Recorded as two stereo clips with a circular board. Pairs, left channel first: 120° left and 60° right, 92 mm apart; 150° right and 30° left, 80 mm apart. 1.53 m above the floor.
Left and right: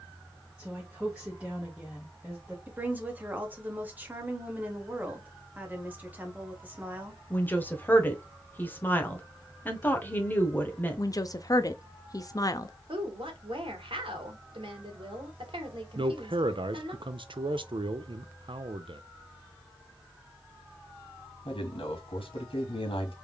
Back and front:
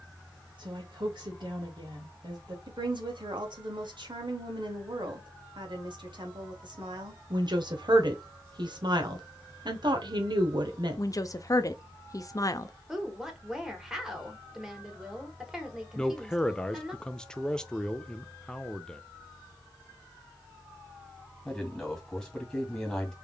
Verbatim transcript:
So I coax it down again. As the It brings with her also the most charming woman in the world, added Mister Temple with a smile. When Joseph heard it, he smiled, and thought he knew what it meant. When Joseph heard it, he smiled. Who, what, where, how? Demanded Will, apparently confused. No paradise becomes terrestrial in our day. I didn't know, of course, but it gave me an idea.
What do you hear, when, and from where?
0.6 s a woman speaking: 20° left, 1.4 m
2.7 s a woman speaking: 10° left, 1.4 m
7.3 s a woman speaking: 50° left, 0.9 m
11.0 s a woman speaking: 170° left, 0.5 m
12.9 s a woman speaking: 55° right, 1.5 m
15.9 s a man speaking: 70° right, 0.6 m
21.4 s a man speaking: 125° left, 1.6 m